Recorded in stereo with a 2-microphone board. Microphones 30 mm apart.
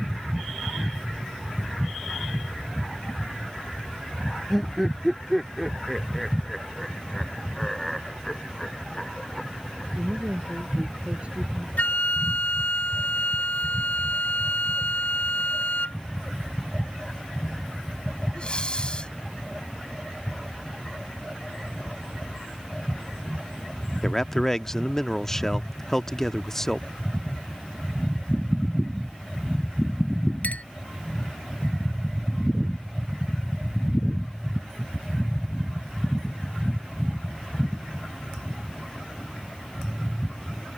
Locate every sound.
4.5 s laughter: centre (ahead or behind); by 9.8 s 20° left (ahead or behind)
9.9 s a woman speaking: 40° right (ahead or behind)
11.8 s a flute: 75° left (ahead or behind)
18.4 s breathing: 35° left (ahead or behind)
24.0 s a man speaking: 15° left (ahead or behind)
30.4 s a clink: 60° left (ahead or behind)